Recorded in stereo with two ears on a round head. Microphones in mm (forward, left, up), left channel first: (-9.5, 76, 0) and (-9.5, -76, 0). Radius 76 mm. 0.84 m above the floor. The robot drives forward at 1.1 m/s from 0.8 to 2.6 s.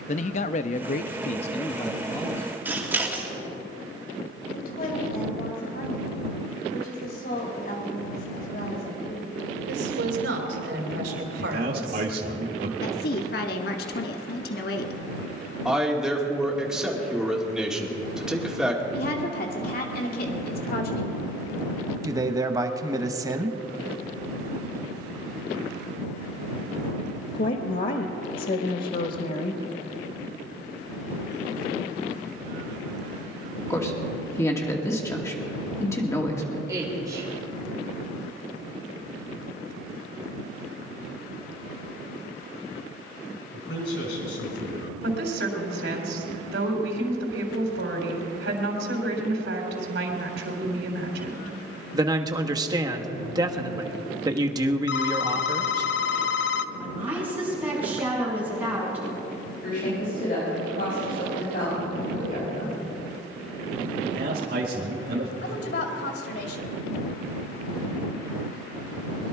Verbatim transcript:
Then he got ready a great feast and invited all. twenty then was a harmony, which is the soul of elements as well as of beauty. This was not an impression of hardness. At sea, Friday, March twentieth, nineteen oh eight. I therefore accept your resignation to take effect. We had for pets a cat and a kitten, its progeny. Do they thereby commit a sin? Quite right, said Miss Rosemary. Of course, he entered at this juncture into no expert age. Princess Sophia. But this circumstance, though it weakened the papal authority, had not so great an effect as might naturally be imagined. Then I'm to understand, definitely, that you do renew your offers? I suspect Shadow is about. Gershwin stood up and crossed himself and fell. Asked Iceland and the... I looked about consternation.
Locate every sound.
0.1 s a man speaking: 40° left (ahead or behind), 0.6 m; by 2.5 s 15° left (ahead or behind), 1.7 m
2.6 s scissors: 10° right (ahead or behind), 1.9 m
4.5 s a woman speaking: 55° left (ahead or behind), 4.5 m
9.7 s a woman speaking: 75° right (ahead or behind), 3 m
11.4 s a man speaking: 60° right (ahead or behind), 1.5 m
12.8 s a woman speaking: 60° left (ahead or behind), 1.3 m
15.7 s a man speaking: 5° right (ahead or behind), 2 m
18.9 s a woman speaking: 55° left (ahead or behind), 2.5 m
22.0 s a man speaking: 20° right (ahead or behind), 0.9 m
27.3 s a woman speaking: 55° left (ahead or behind), 1.1 m
33.7 s a man speaking: 15° left (ahead or behind), 2 m
36.7 s a woman speaking: 20° right (ahead or behind), 3 m
43.5 s a man speaking: 80° left, 4 m
45.0 s a woman speaking: 80° right, 3 m
51.9 s a man speaking: 25° right (ahead or behind), 1.2 m
54.9 s a phone ringing: 70° left (ahead or behind), 0.5 m
56.8 s a woman speaking: 10° right (ahead or behind), 6.5 m
59.6 s a woman speaking: 55° left (ahead or behind), 6 m
64.0 s a man speaking: 60° right (ahead or behind), 1.8 m
65.4 s a woman speaking: 70° left (ahead or behind), 2.5 m